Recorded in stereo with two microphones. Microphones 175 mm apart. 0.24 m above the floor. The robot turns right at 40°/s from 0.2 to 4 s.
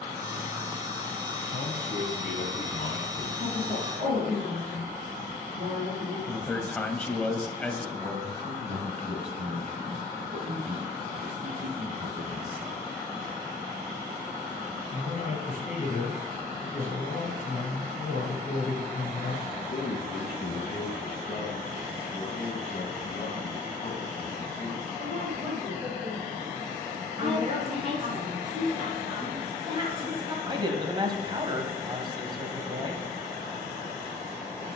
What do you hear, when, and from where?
1.5 s a man speaking: 75° left, 1.8 m; by 3.3 s 150° left, 1.8 m
3.4 s a woman speaking: 20° right (ahead or behind), 4 m; by 6.2 s 45° right (ahead or behind), 4 m
6.3 s a man speaking: 10° left (ahead or behind), 0.9 m
8.2 s a man speaking: 40° right (ahead or behind), 1.7 m
14.9 s a man speaking: 50° left (ahead or behind), 2 m
19.5 s a man speaking: 45° left (ahead or behind), 1.6 m
25.0 s a woman speaking: 40° right (ahead or behind), 5 m
27.2 s a woman speaking: 30° right (ahead or behind), 4 m
30.4 s a man speaking: 25° right (ahead or behind), 1.2 m